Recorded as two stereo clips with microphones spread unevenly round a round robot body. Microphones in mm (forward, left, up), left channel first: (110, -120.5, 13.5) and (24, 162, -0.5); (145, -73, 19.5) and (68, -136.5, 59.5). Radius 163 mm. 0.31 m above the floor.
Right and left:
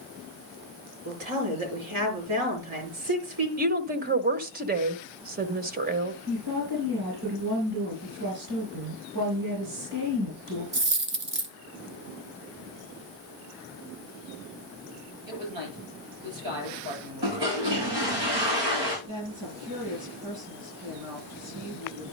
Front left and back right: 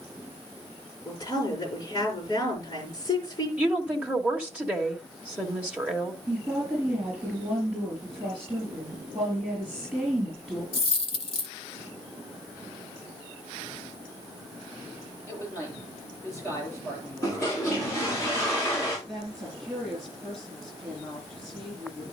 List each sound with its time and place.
1.1 s a woman speaking: 100° left, 5.5 m
3.6 s a woman speaking: 115° left, 1.1 m
6.3 s a woman speaking: 145° left, 4 m
10.7 s a dropped coin: 55° left, 1.8 m
15.3 s a man speaking: 110° left, 8 m
17.2 s a toilet flushing: 115° left, 6 m
19.1 s a woman speaking: 140° left, 8 m